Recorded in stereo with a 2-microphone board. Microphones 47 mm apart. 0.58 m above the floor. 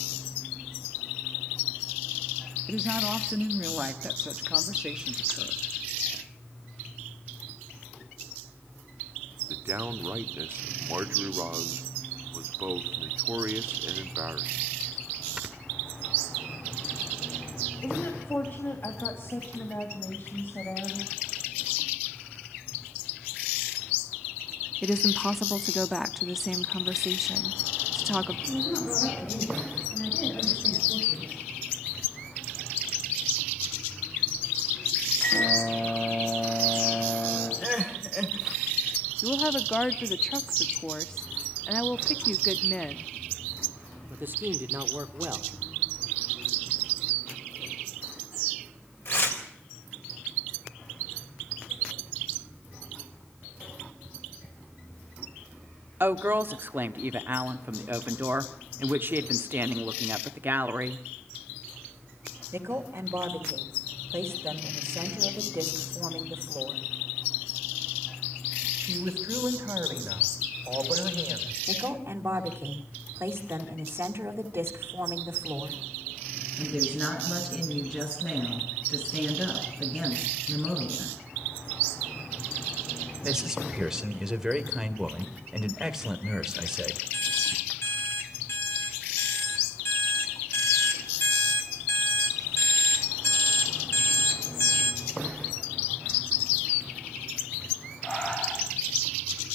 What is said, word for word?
It is not often in real life that such conversations occur. The downrightness of Marjorie Ross was both notorious and embarrassing. Isn't it fortunate I've got such an imagination, said Aaron. It is impossible to go back to the same conversation, to talk of... You will have a guard for the trucks, of course, and I will pick you good men. But the scheme did not work well. "Oh, girls," exclaimed Eva Allen from the open door, in which she had been standing looking up at the gallery. Pickle and barbecue. Placed them in the center of a disc forming the floor. She withdrew entirely now, all but her hand. Pickle and barbecue. Placed them in the center of the disc forming the floor. And there's not much in you just now to stand up against pneumonia. Missus Pearson is a very kind woman and an excellent nurse, I say.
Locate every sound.
2.7 s a woman speaking: 15° right (ahead or behind), 1.1 m
9.5 s a man speaking: 50° right (ahead or behind), 1.0 m
15.4 s snoring: 15° right (ahead or behind), 1.7 m
17.8 s a woman speaking: 55° left (ahead or behind), 3 m
24.8 s a woman speaking: centre (ahead or behind), 0.6 m
28.5 s a woman speaking: 35° left (ahead or behind), 8 m
35.2 s a microwave: 60° left (ahead or behind), 7.5 m
37.6 s crying: centre (ahead or behind), 3 m
39.2 s a woman speaking: 15° left (ahead or behind), 0.7 m
44.1 s a man speaking: 45° right (ahead or behind), 1.3 m
49.0 s tearing paper: 55° left (ahead or behind), 3 m
56.0 s a woman speaking: 45° right (ahead or behind), 1.2 m
62.5 s a woman speaking: 65° right (ahead or behind), 3 m
68.8 s a man speaking: 75° right (ahead or behind), 3 m
71.7 s a woman speaking: 70° right (ahead or behind), 2.5 m
76.6 s a woman speaking: 15° left (ahead or behind), 7 m
83.2 s a man speaking: 10° right (ahead or behind), 2.5 m
87.1 s an alarm clock: 55° left (ahead or behind), 2.5 m
98.0 s breathing: 20° left (ahead or behind), 1.9 m